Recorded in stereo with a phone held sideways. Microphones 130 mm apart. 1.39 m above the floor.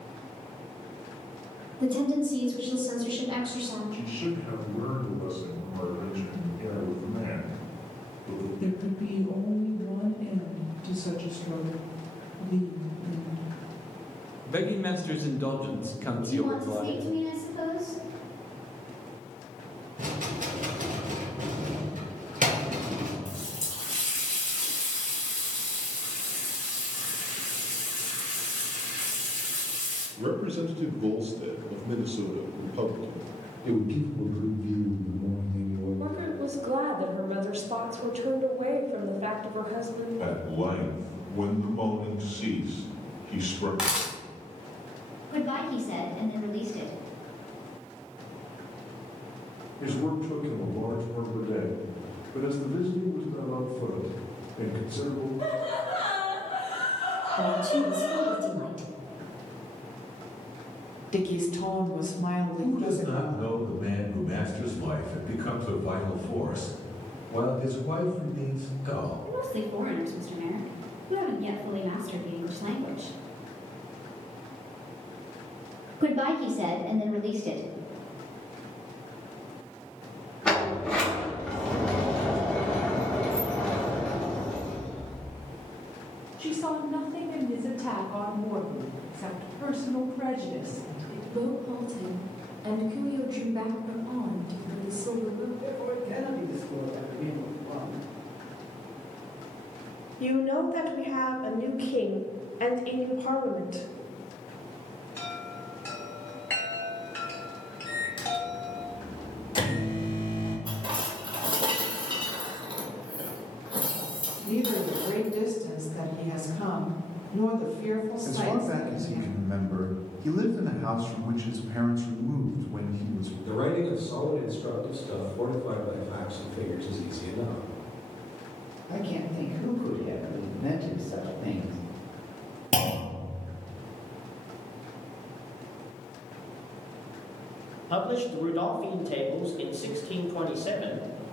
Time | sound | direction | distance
1.8 | a woman speaking | 40° right (ahead or behind) | 1.4 m
3.9 | a man speaking | 35° left (ahead or behind) | 1.7 m
8.6 | a woman speaking | 80° left | 1.1 m
14.5 | a man speaking | 15° left (ahead or behind) | 0.7 m
16.2 | a woman speaking | 25° left (ahead or behind) | 1.0 m
20.0 | a rattle | 80° right | 0.9 m
23.2 | a running tap | 70° left (ahead or behind) | 1.4 m
30.2 | a man speaking | 55° right (ahead or behind) | 0.7 m
33.6 | a man speaking | 75° left (ahead or behind) | 1.9 m
36.0 | a woman speaking | 55° right (ahead or behind) | 0.7 m
40.2 | a man speaking | 70° left (ahead or behind) | 1.5 m
43.8 | a camera shutter | 5° right (ahead or behind) | 1.3 m
45.3 | a woman speaking | 65° left (ahead or behind) | 1.2 m
49.8 | a man speaking | 40° left (ahead or behind) | 1.4 m
55.4 | laughter | 50° left (ahead or behind) | 1.9 m
57.4 | a woman speaking | 80° right | 1.4 m
61.1 | a woman speaking | 75° left (ahead or behind) | 0.9 m
62.6 | a man speaking | 80° left | 2.0 m
69.2 | a woman speaking | 60° right (ahead or behind) | 1.0 m
76.0 | a woman speaking | 60° right (ahead or behind) | 0.8 m
80.5 | a sliding door | 5° left (ahead or behind) | 1.1 m
86.4 | a woman speaking | 10° left (ahead or behind) | 0.7 m
91.2 | a woman speaking | 30° right (ahead or behind) | 1.2 m
95.6 | a man speaking | 70° left (ahead or behind) | 1.9 m
100.2 | a woman speaking | 75° left (ahead or behind) | 0.7 m
105.2 | a chime | 15° left (ahead or behind) | 1.1 m
107.9 | a microwave | 40° left (ahead or behind) | 1.1 m
110.7 | dishes clattering | 40° right (ahead or behind) | 0.7 m
114.4 | a woman speaking | 70° left (ahead or behind) | 1.4 m
118.2 | a man speaking | 25° right (ahead or behind) | 0.8 m
123.5 | a man speaking | 45° left (ahead or behind) | 1.6 m
128.9 | a man speaking | 70° left (ahead or behind) | 1.1 m
132.7 | a clunk | 70° left (ahead or behind) | 0.6 m
137.9 | a man speaking | 60° left (ahead or behind) | 0.8 m